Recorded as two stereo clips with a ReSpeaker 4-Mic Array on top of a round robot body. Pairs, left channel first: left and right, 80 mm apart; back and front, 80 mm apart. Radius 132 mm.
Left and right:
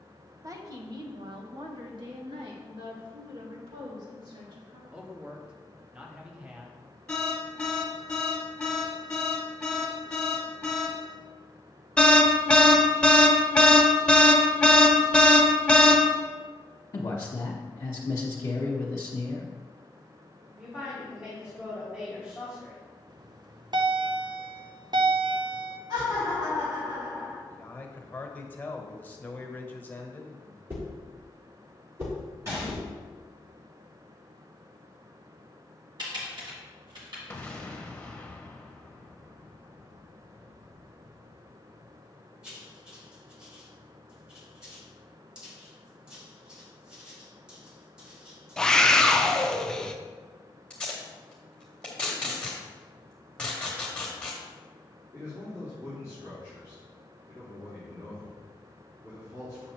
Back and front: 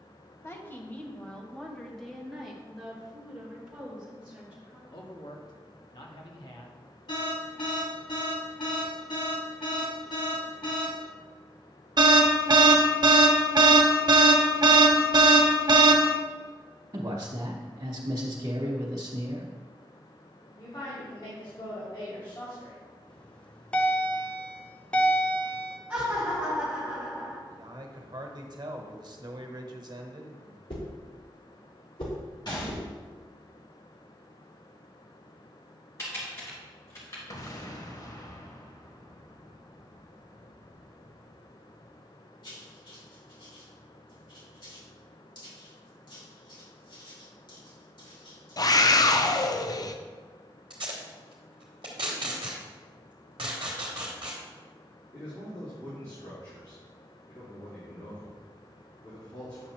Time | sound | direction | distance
0.4 | a woman speaking | 130° right | 1.2 m
4.9 | a man speaking | 165° right | 1.2 m
7.1 | an alarm | 170° left | 1.9 m
12.0 | an alarm | 15° left | 1.0 m
16.9 | a man speaking | 45° left | 1.0 m
20.5 | a woman speaking | 165° right | 1.8 m
23.1 | a bell | 105° right | 0.8 m
25.9 | laughter | 75° right | 2.5 m
27.5 | a man speaking | 20° left | 1.1 m
30.7 | a whoosh | 155° right | 0.9 m
32.5 | a gunshot | 145° right | 1.0 m
36.0 | typing on a keyboard | 125° right | 1.5 m
37.3 | an explosion | 160° left | 1.2 m
42.4 | writing | 170° right | 2.5 m
48.6 | a scream | 170° left | 0.6 m
50.7 | tape being pulled | 10° left | 0.9 m
55.1 | a man speaking | 140° right | 3 m